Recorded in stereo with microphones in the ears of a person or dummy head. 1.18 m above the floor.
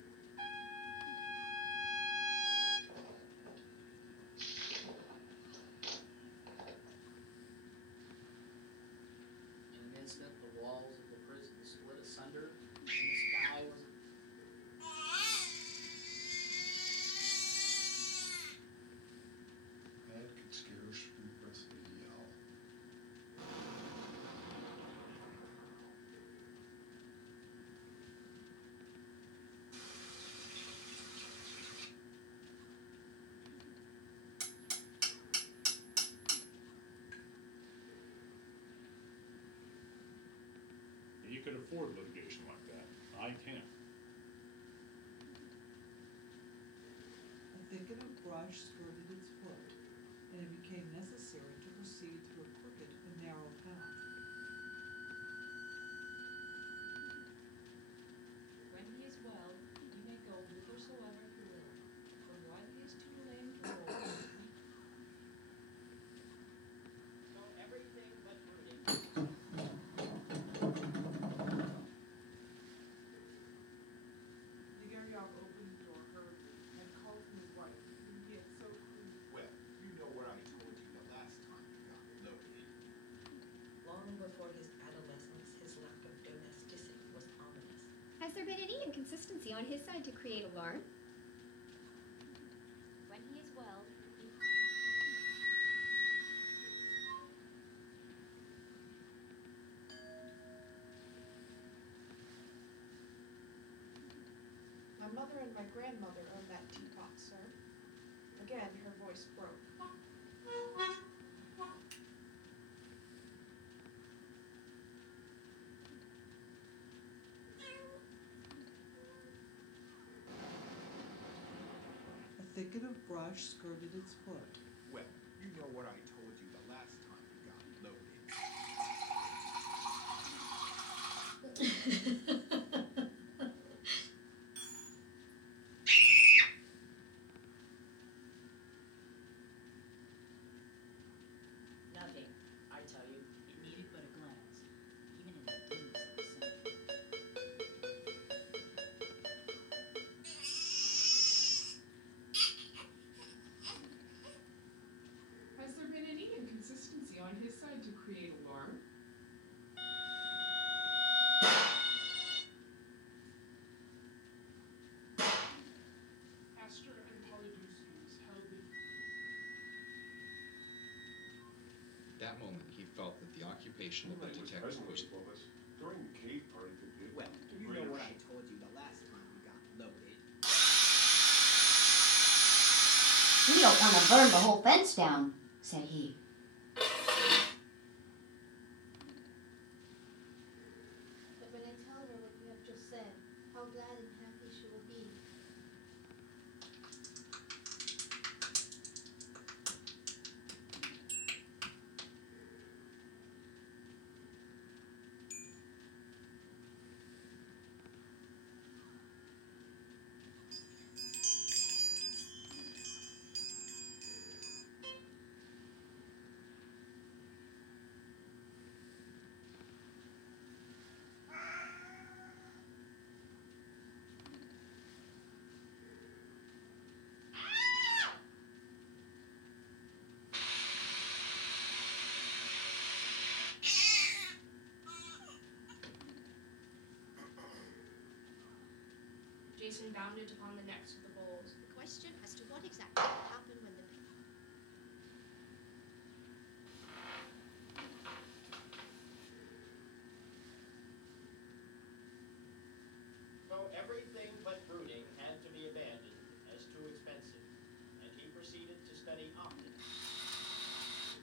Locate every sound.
0.4 s a trumpet: 25° right (ahead or behind), 1.3 m
2.9 s a splash: 45° right (ahead or behind), 1.9 m
9.7 s a man speaking: 60° right (ahead or behind), 1.8 m
12.9 s a scream: 50° right (ahead or behind), 1.8 m
14.8 s a baby crying: 30° left (ahead or behind), 0.8 m
20.1 s a man speaking: 65° right (ahead or behind), 2 m
23.4 s an explosion: 80° right, 1.4 m
29.7 s a running tap: 70° right (ahead or behind), 1.9 m
34.4 s hammering: 80° right, 2.5 m
37.1 s tapping: 35° left (ahead or behind), 1.0 m
41.2 s a man speaking: 45° right (ahead or behind), 1.3 m
47.5 s a woman speaking: 35° right (ahead or behind), 0.9 m
53.8 s a flute: 75° right (ahead or behind), 1.3 m
58.7 s a woman speaking: 60° right (ahead or behind), 2.0 m
63.6 s throat clearing: 45° left (ahead or behind), 0.7 m
67.3 s a man speaking: 45° right (ahead or behind), 1.4 m
68.9 s a thud: 60° right (ahead or behind), 2 m
74.7 s a woman speaking: 80° right, 1.8 m
79.3 s a man speaking: 65° right (ahead or behind), 3 m
83.8 s a woman speaking: 75° right (ahead or behind), 3.5 m
88.2 s a woman speaking: 10° left (ahead or behind), 0.6 m
93.1 s a woman speaking: 5° left (ahead or behind), 0.7 m
94.4 s a flute: 65° right (ahead or behind), 2.5 m
99.9 s a chime: 15° left (ahead or behind), 1.4 m
105.0 s a woman speaking: 50° right (ahead or behind), 1.5 m
109.8 s a squeak: 55° right (ahead or behind), 2.5 m
111.9 s scissors: 85° right, 1.4 m
117.6 s a cat meowing: 65° right (ahead or behind), 2.0 m
120.3 s an explosion: 75° right (ahead or behind), 2.5 m
122.4 s a woman speaking: 15° left (ahead or behind), 0.6 m
124.9 s a man speaking: 10° right (ahead or behind), 0.5 m
128.3 s a running tap: 40° right (ahead or behind), 1.0 m
131.4 s a giggle: 75° right (ahead or behind), 1.9 m
134.6 s a dropped coin: 75° right (ahead or behind), 2.0 m
135.9 s a scream: 55° right (ahead or behind), 3 m
141.9 s a woman speaking: 80° right, 1.9 m
143.5 s a man speaking: 20° left (ahead or behind), 1.3 m
145.5 s a ringtone: 40° right (ahead or behind), 0.9 m
150.2 s a baby crying: 40° right (ahead or behind), 1.0 m
155.6 s a woman speaking: 65° right (ahead or behind), 1.1 m
159.8 s a violin: 5° right (ahead or behind), 1.5 m
161.4 s a gunshot: 55° right (ahead or behind), 3 m
166.6 s a woman speaking: 65° right (ahead or behind), 2.5 m
168.7 s a flute: 5° left (ahead or behind), 1.0 m
172.2 s a man speaking: 25° left (ahead or behind), 0.7 m
174.0 s a man speaking: 80° right, 2.5 m
177.1 s a man speaking: 20° left (ahead or behind), 0.5 m
180.4 s a drill: 60° right (ahead or behind), 0.9 m
183.5 s a woman speaking: 10° right (ahead or behind), 1.0 m
186.8 s dishes clattering: centre (ahead or behind), 0.6 m
191.4 s a woman speaking: 50° right (ahead or behind), 1.8 m
196.6 s a crack: 80° right, 3 m
201.1 s a bell: 70° right (ahead or behind), 2.5 m
205.3 s a bell: 55° left (ahead or behind), 0.6 m
210.5 s a chime: 40° right (ahead or behind), 0.8 m
214.8 s a violin: 20° right (ahead or behind), 0.5 m
221.3 s a cat meowing: 25° right (ahead or behind), 0.9 m
227.3 s a scream: 80° right, 3 m
230.3 s a hiss: 80° right, 3 m
233.6 s a baby crying: 15° right (ahead or behind), 0.9 m
235.8 s a drawer: 75° right (ahead or behind), 3.5 m
237.2 s throat clearing: 70° right (ahead or behind), 1.3 m
239.6 s a woman speaking: 80° right, 3 m
241.6 s a woman speaking: 60° left (ahead or behind), 0.6 m
243.0 s a gunshot: 80° right, 0.8 m
246.7 s a crack: 10° right (ahead or behind), 0.8 m
253.5 s a man speaking: 80° right, 3 m
259.8 s sawing: 80° right, 3 m